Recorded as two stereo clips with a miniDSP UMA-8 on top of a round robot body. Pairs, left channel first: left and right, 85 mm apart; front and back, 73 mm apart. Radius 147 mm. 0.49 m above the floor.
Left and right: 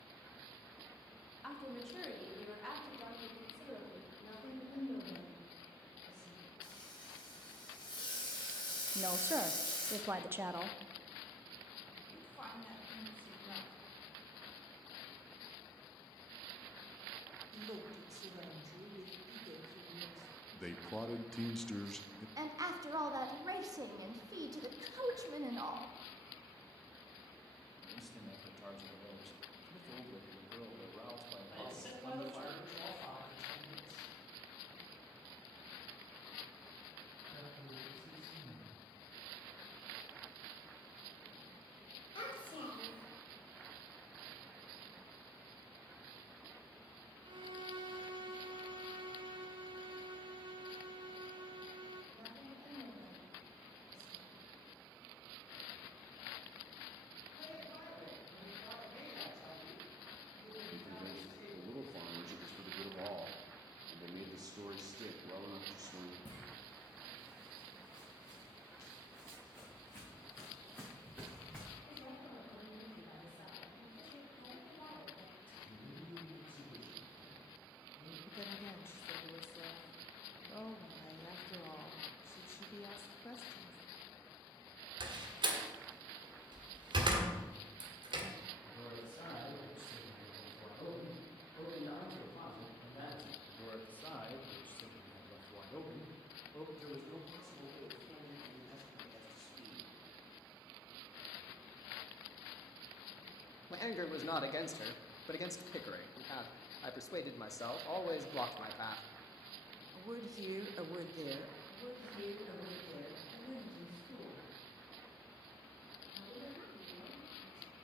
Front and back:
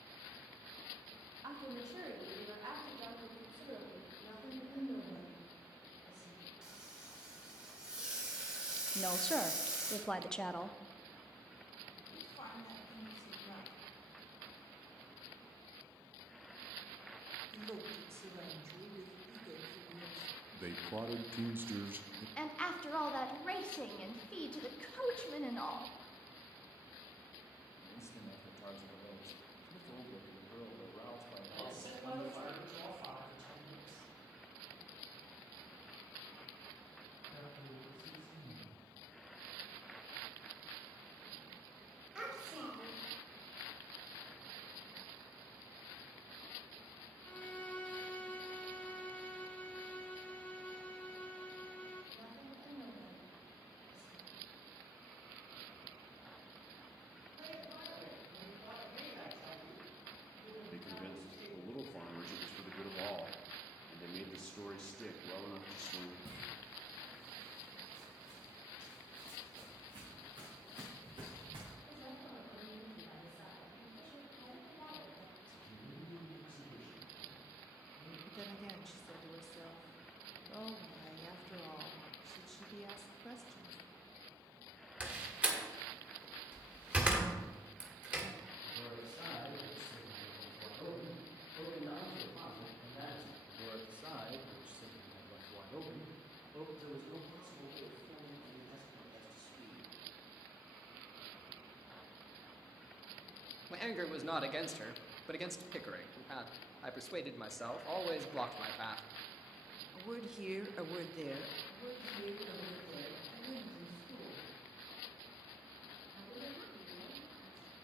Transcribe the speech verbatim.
After maturity, they were acted down considerably. No, sir, replied the chattel. You'd find that interesting enough. He looked serenely with eager curiosity. They prodded teamsters. And after all that racing and feed to the coachman and all. Instant after Tarzan arose, looked over to the girl where Ralph by the set by the fire to draw fire for ten minutes. I'm sorry. Story stick well enough to swing. Then again, she said to herself, oh why, after all, should she be asked questions? Door at the side, open, opened onto the closet, and that's the door at the side, which simply had left wide open, opened there was no possible way of falling into the escalator as to speed. My anger was not against her, but against Pickering, who had, I persuaded myself, always blocked my path. A word here, a word there, a word here, a word there, a word in school.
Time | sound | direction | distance
1.4 | a woman speaking | 175° left | 2 m
4.2 | a woman speaking | 65° left | 2 m
6.6 | frying | 100° left | 2.5 m
8.9 | a woman speaking | 70° right | 0.7 m
12.1 | a woman speaking | 25° left | 2 m
17.5 | a woman speaking | 130° right | 1.7 m
20.6 | a man speaking | 170° left | 0.7 m
22.4 | a woman speaking | 70° right | 1.2 m
27.8 | a man speaking | 5° left | 1.4 m
31.5 | a man speaking | 170° left | 4.5 m
37.3 | a man speaking | 110° left | 5.5 m
42.1 | a child speaking | 100° left | 1.7 m
47.2 | a violin | 70° right | 1.1 m
52.1 | a woman speaking | 135° right | 3 m
57.4 | a woman speaking | 135° left | 4 m
60.7 | a man speaking | 80° right | 1.0 m
66.2 | footsteps | 125° left | 4.5 m
71.9 | a woman speaking | 75° left | 4.5 m
75.4 | a man speaking | 75° left | 4.5 m
78.3 | a woman speaking | 80° left | 0.9 m
85.0 | a door slam | 110° right | 1.8 m
88.6 | a man speaking | 100° left | 5 m
93.5 | a man speaking | 130° left | 1.4 m
96.8 | a man speaking | 175° left | 3.5 m
103.7 | a man speaking | 85° left | 0.9 m
109.9 | a woman speaking | 100° right | 0.9 m
111.7 | a woman speaking | 60° left | 4.5 m
116.1 | a woman speaking | 125° left | 4 m